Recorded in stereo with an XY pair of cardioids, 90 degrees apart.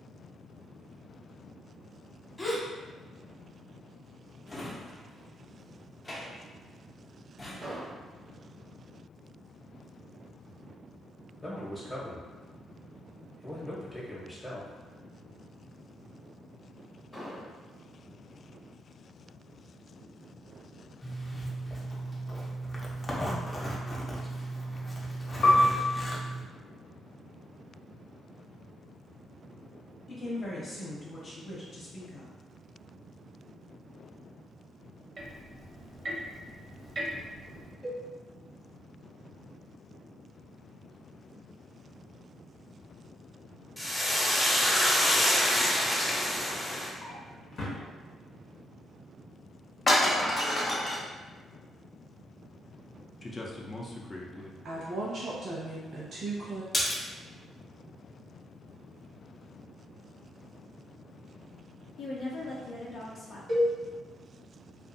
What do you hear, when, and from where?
2.4 s a gasp: straight ahead, 0.9 m
4.5 s a drawer: 25° left, 0.7 m
7.6 s an explosion: 40° right, 0.6 m
11.4 s a man speaking: 15° left, 0.9 m
17.1 s an explosion: 15° left, 1.2 m
21.0 s a zipper: 15° left, 0.6 m
25.4 s a piano: 65° left, 0.6 m
30.1 s a woman speaking: 45° left, 0.9 m
35.2 s ticking: 45° right, 0.7 m
37.8 s a cowbell: straight ahead, 0.9 m
43.8 s frying: 5° left, 0.7 m
47.0 s a drawer: 50° left, 0.8 m
49.9 s breaking glass: 40° left, 0.9 m
53.2 s a man speaking: 25° left, 0.5 m
54.6 s a woman speaking: 65° right, 0.9 m
56.7 s a splash: 25° left, 0.9 m
62.0 s a woman speaking: 60° left, 0.6 m
63.5 s a cowbell: 65° right, 0.8 m